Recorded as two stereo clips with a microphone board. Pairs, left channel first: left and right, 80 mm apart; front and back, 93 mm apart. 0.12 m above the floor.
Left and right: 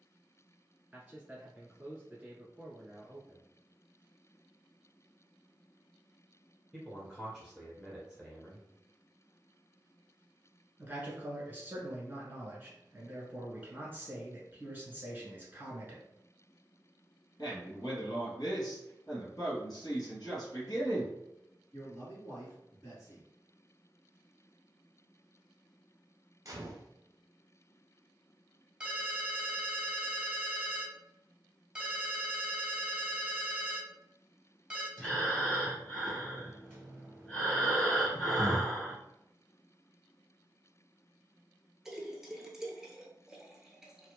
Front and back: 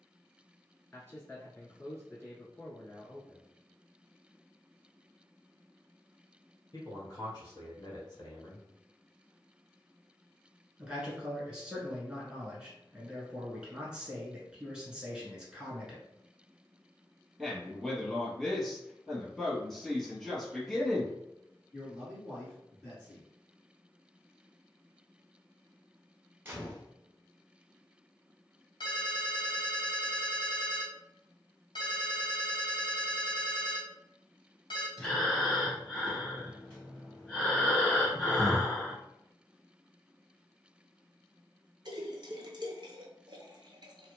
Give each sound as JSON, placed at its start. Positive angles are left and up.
{"t": 0.9, "sound": "a man speaking", "azimuth_deg": -30, "distance_m": 1.5}
{"t": 6.7, "sound": "a man speaking", "azimuth_deg": -10, "distance_m": 1.4}
{"t": 10.8, "sound": "a man speaking", "azimuth_deg": -110, "distance_m": 1.1}
{"t": 17.4, "sound": "a man speaking", "azimuth_deg": 85, "distance_m": 1.9}
{"t": 21.7, "sound": "a man speaking", "azimuth_deg": 65, "distance_m": 1.9}
{"t": 26.4, "sound": "a gunshot", "azimuth_deg": -120, "distance_m": 0.9}
{"t": 28.8, "sound": "a ringtone", "azimuth_deg": -10, "distance_m": 1.0}
{"t": 35.0, "sound": "breathing", "azimuth_deg": 65, "distance_m": 1.4}
{"t": 41.9, "sound": "a splash", "azimuth_deg": -175, "distance_m": 0.6}